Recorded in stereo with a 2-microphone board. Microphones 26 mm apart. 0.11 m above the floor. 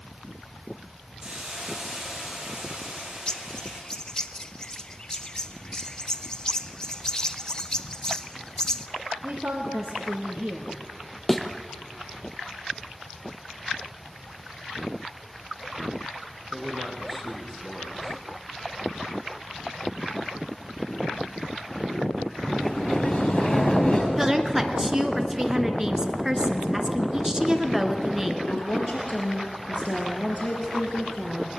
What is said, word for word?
Which article has been here? But we're not pursuing floors. You'll learn collect two or three hundred names of persons, asking each to give a bow with the name. I want you to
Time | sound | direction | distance
1.2 | a hiss | 30° right (ahead or behind) | 6 m
2.8 | a bird | 30° left (ahead or behind) | 0.6 m
9.2 | a woman speaking | 65° right (ahead or behind) | 3 m
11.3 | a thud | 15° left (ahead or behind) | 1.2 m
16.5 | a man speaking | 15° right (ahead or behind) | 4 m
22.5 | a sliding door | 45° left (ahead or behind) | 5.5 m
24.2 | a woman speaking | 25° right (ahead or behind) | 1.5 m
28.5 | a woman speaking | 50° left (ahead or behind) | 2.5 m